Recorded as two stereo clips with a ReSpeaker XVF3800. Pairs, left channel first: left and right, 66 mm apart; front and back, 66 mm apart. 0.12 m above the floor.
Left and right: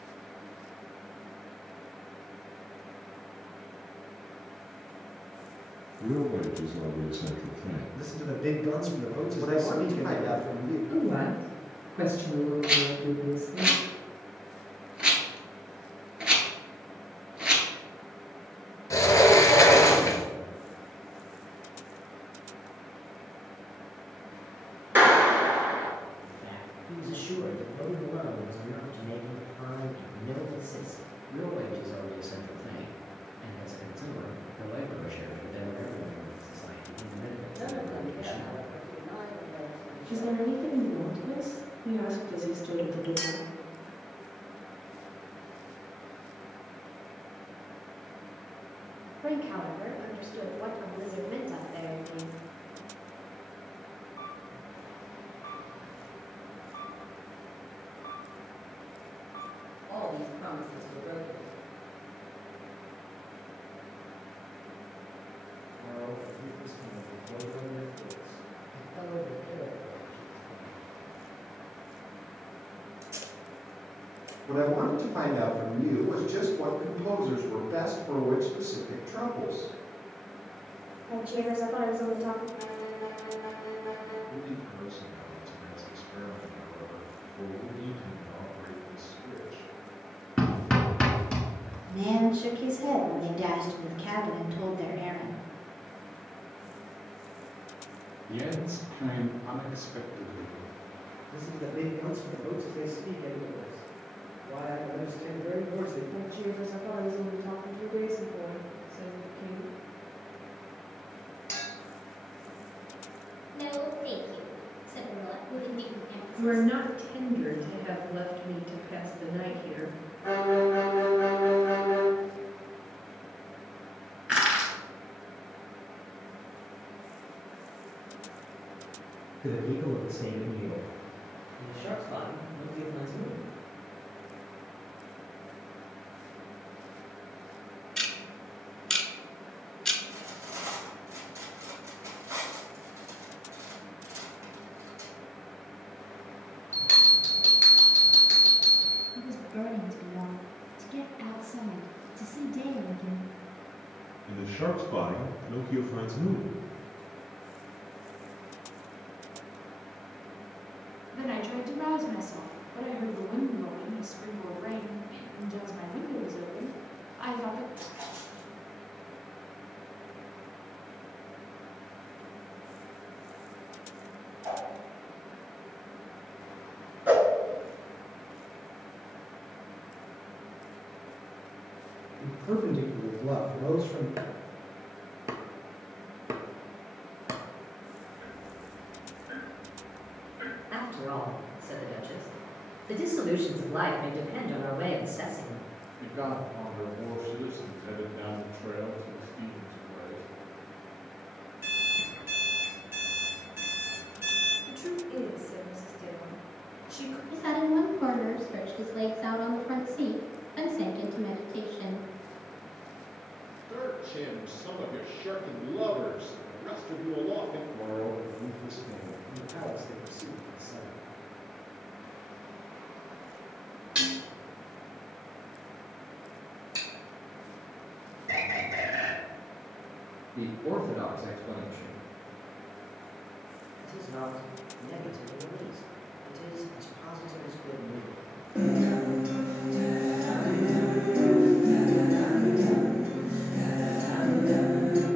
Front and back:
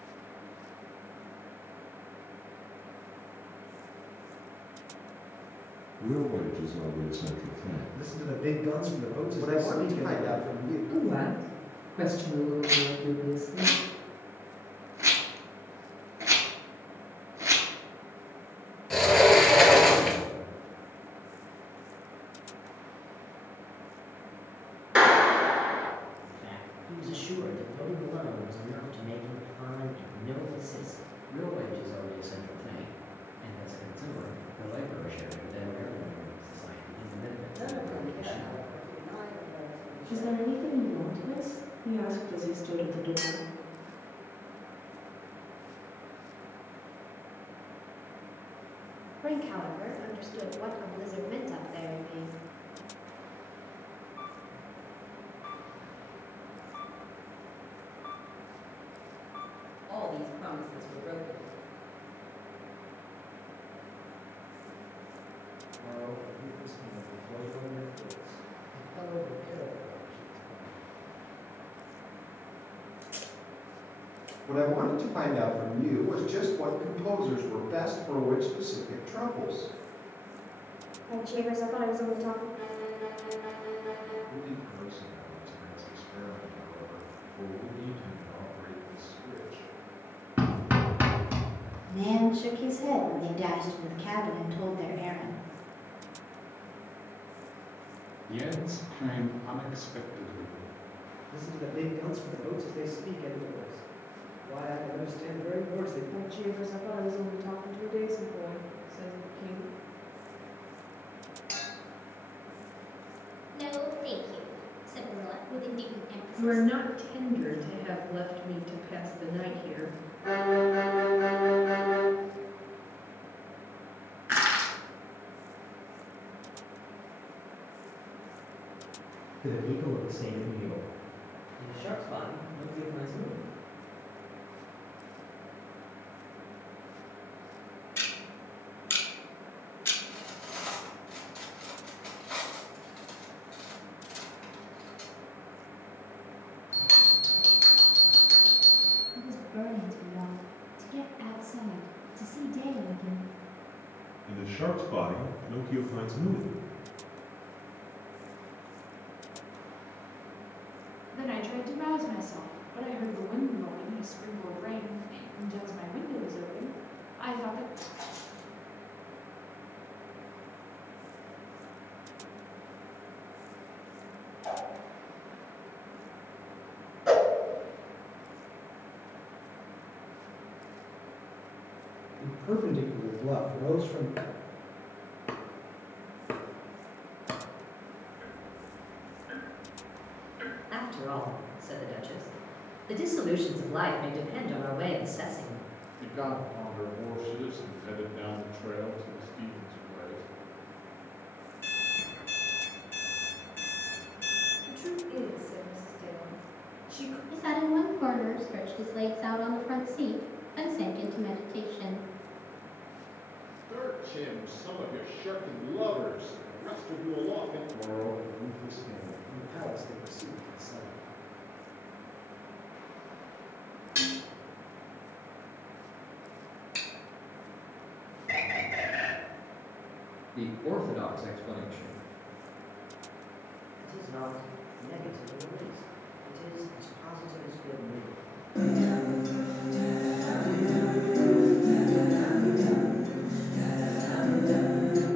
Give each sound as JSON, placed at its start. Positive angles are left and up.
{"t": 6.0, "sound": "a man speaking", "azimuth_deg": -160, "distance_m": 1.7}
{"t": 7.9, "sound": "a man speaking", "azimuth_deg": 165, "distance_m": 1.2}
{"t": 9.4, "sound": "a man speaking", "azimuth_deg": 65, "distance_m": 1.1}
{"t": 10.9, "sound": "a woman speaking", "azimuth_deg": -130, "distance_m": 1.9}
{"t": 12.6, "sound": "a rattle", "azimuth_deg": -160, "distance_m": 0.8}
{"t": 18.9, "sound": "a sliding door", "azimuth_deg": 85, "distance_m": 0.6}
{"t": 24.9, "sound": "a clap", "azimuth_deg": -115, "distance_m": 1.3}
{"t": 26.3, "sound": "a man speaking", "azimuth_deg": 105, "distance_m": 1.2}
{"t": 31.3, "sound": "a man speaking", "azimuth_deg": -25, "distance_m": 1.2}
{"t": 37.5, "sound": "a man speaking", "azimuth_deg": -160, "distance_m": 1.1}
{"t": 40.1, "sound": "a woman speaking", "azimuth_deg": -15, "distance_m": 1.9}
{"t": 43.2, "sound": "a clink", "azimuth_deg": 155, "distance_m": 0.9}
{"t": 49.2, "sound": "a woman speaking", "azimuth_deg": -95, "distance_m": 1.2}
{"t": 54.2, "sound": "a camera shutter", "azimuth_deg": 60, "distance_m": 0.6}
{"t": 59.9, "sound": "a woman speaking", "azimuth_deg": -105, "distance_m": 1.7}
{"t": 65.8, "sound": "a man speaking", "azimuth_deg": -145, "distance_m": 1.9}
{"t": 68.7, "sound": "a man speaking", "azimuth_deg": 75, "distance_m": 1.2}
{"t": 73.0, "sound": "tape being pulled", "azimuth_deg": -125, "distance_m": 0.6}
{"t": 74.5, "sound": "a man speaking", "azimuth_deg": -65, "distance_m": 2.0}
{"t": 81.1, "sound": "a woman speaking", "azimuth_deg": -85, "distance_m": 1.6}
{"t": 82.5, "sound": "a violin", "azimuth_deg": 65, "distance_m": 1.0}
{"t": 84.3, "sound": "a man speaking", "azimuth_deg": 180, "distance_m": 1.8}
{"t": 90.4, "sound": "hammering", "azimuth_deg": 160, "distance_m": 1.5}
{"t": 91.8, "sound": "a woman speaking", "azimuth_deg": -30, "distance_m": 1.8}
{"t": 98.3, "sound": "a man speaking", "azimuth_deg": -60, "distance_m": 1.9}
{"t": 101.3, "sound": "a man speaking", "azimuth_deg": -105, "distance_m": 1.7}
{"t": 106.1, "sound": "a woman speaking", "azimuth_deg": -85, "distance_m": 1.5}
{"t": 111.5, "sound": "a clink", "azimuth_deg": 55, "distance_m": 1.4}
{"t": 113.5, "sound": "a woman speaking", "azimuth_deg": 90, "distance_m": 1.2}
{"t": 116.4, "sound": "a woman speaking", "azimuth_deg": -125, "distance_m": 1.3}
{"t": 120.2, "sound": "a violin", "azimuth_deg": 35, "distance_m": 1.5}
{"t": 124.3, "sound": "crushing", "azimuth_deg": -150, "distance_m": 1.4}
{"t": 129.4, "sound": "a man speaking", "azimuth_deg": 45, "distance_m": 1.6}
{"t": 131.6, "sound": "a man speaking", "azimuth_deg": 0, "distance_m": 1.7}
{"t": 138.0, "sound": "ticking", "azimuth_deg": 15, "distance_m": 0.6}
{"t": 140.1, "sound": "cutlery clinking", "azimuth_deg": -75, "distance_m": 1.4}
{"t": 146.7, "sound": "a bell", "azimuth_deg": 35, "distance_m": 1.7}
{"t": 149.2, "sound": "a woman speaking", "azimuth_deg": 180, "distance_m": 2.0}
{"t": 154.3, "sound": "a man speaking", "azimuth_deg": 40, "distance_m": 1.5}
{"t": 161.1, "sound": "a woman speaking", "azimuth_deg": -30, "distance_m": 1.2}
{"t": 167.8, "sound": "a splash", "azimuth_deg": -30, "distance_m": 1.4}
{"t": 174.4, "sound": "a whoosh", "azimuth_deg": -60, "distance_m": 1.9}
{"t": 177.1, "sound": "a whoosh", "azimuth_deg": -110, "distance_m": 0.7}
{"t": 182.2, "sound": "a man speaking", "azimuth_deg": -15, "distance_m": 1.9}
{"t": 184.2, "sound": "chopping", "azimuth_deg": -55, "distance_m": 0.5}
{"t": 188.2, "sound": "ticking", "azimuth_deg": -115, "distance_m": 1.3}
{"t": 190.7, "sound": "a man speaking", "azimuth_deg": -110, "distance_m": 1.6}
{"t": 196.0, "sound": "a man speaking", "azimuth_deg": -70, "distance_m": 1.6}
{"t": 201.6, "sound": "an alarm clock", "azimuth_deg": -45, "distance_m": 1.3}
{"t": 204.7, "sound": "a woman speaking", "azimuth_deg": -160, "distance_m": 1.1}
{"t": 207.3, "sound": "a woman speaking", "azimuth_deg": 40, "distance_m": 1.6}
{"t": 213.7, "sound": "a man speaking", "azimuth_deg": -150, "distance_m": 1.4}
{"t": 217.7, "sound": "a man speaking", "azimuth_deg": -160, "distance_m": 1.4}
{"t": 219.3, "sound": "a man speaking", "azimuth_deg": -115, "distance_m": 1.2}
{"t": 223.9, "sound": "dishes clattering", "azimuth_deg": -155, "distance_m": 1.1}
{"t": 226.8, "sound": "chewing", "azimuth_deg": -85, "distance_m": 1.4}
{"t": 228.3, "sound": "a bird", "azimuth_deg": -50, "distance_m": 1.4}
{"t": 230.3, "sound": "a man speaking", "azimuth_deg": -85, "distance_m": 1.6}
{"t": 233.8, "sound": "a man speaking", "azimuth_deg": -165, "distance_m": 1.1}
{"t": 238.6, "sound": "a guitar", "azimuth_deg": -20, "distance_m": 1.8}